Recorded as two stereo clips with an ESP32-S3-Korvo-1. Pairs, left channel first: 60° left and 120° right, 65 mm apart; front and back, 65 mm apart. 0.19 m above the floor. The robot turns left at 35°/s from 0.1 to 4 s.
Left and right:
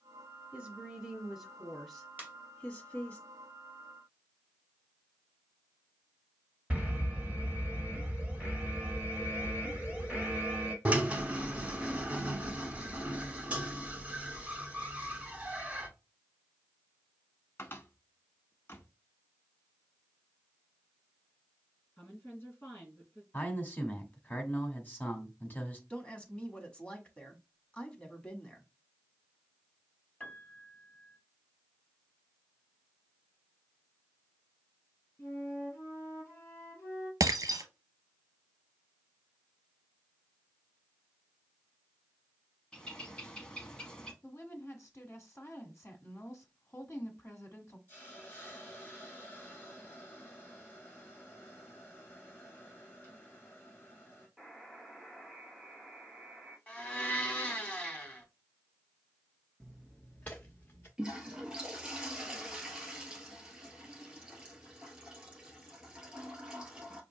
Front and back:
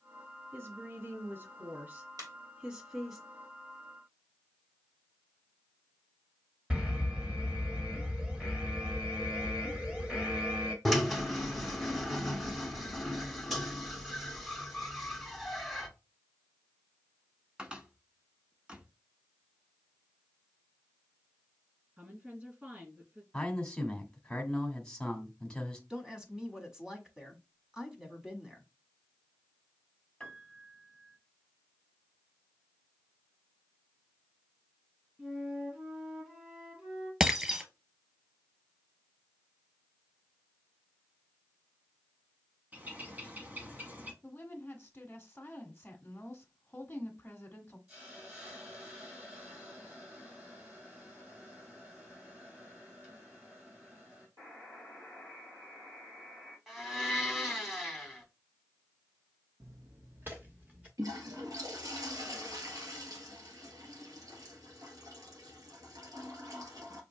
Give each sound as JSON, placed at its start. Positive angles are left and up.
{"t": 0.5, "sound": "a woman speaking", "azimuth_deg": -160, "distance_m": 1.4}
{"t": 2.2, "sound": "a ringtone", "azimuth_deg": -175, "distance_m": 2.0}
{"t": 6.7, "sound": "an alarm", "azimuth_deg": -150, "distance_m": 2.0}
{"t": 10.8, "sound": "a drill", "azimuth_deg": -95, "distance_m": 1.0}
{"t": 17.6, "sound": "a cupboard door", "azimuth_deg": 110, "distance_m": 0.7}
{"t": 22.0, "sound": "a woman speaking", "azimuth_deg": 115, "distance_m": 4.0}
{"t": 23.3, "sound": "a man speaking", "azimuth_deg": 65, "distance_m": 1.0}
{"t": 25.9, "sound": "a woman speaking", "azimuth_deg": 115, "distance_m": 1.1}
{"t": 30.2, "sound": "a piano", "azimuth_deg": 65, "distance_m": 1.3}
{"t": 35.2, "sound": "a flute", "azimuth_deg": 105, "distance_m": 2.0}
{"t": 37.2, "sound": "breaking glass", "azimuth_deg": -105, "distance_m": 0.8}
{"t": 42.7, "sound": "a bird", "azimuth_deg": 130, "distance_m": 0.9}
{"t": 44.2, "sound": "a woman speaking", "azimuth_deg": 50, "distance_m": 1.1}
{"t": 47.9, "sound": "a hiss", "azimuth_deg": 120, "distance_m": 3.0}
{"t": 54.4, "sound": "a buzzer", "azimuth_deg": 160, "distance_m": 2.5}
{"t": 56.7, "sound": "a blender", "azimuth_deg": 100, "distance_m": 1.2}
{"t": 59.6, "sound": "footsteps", "azimuth_deg": 150, "distance_m": 0.6}
{"t": 61.0, "sound": "a toilet flushing", "azimuth_deg": 165, "distance_m": 1.4}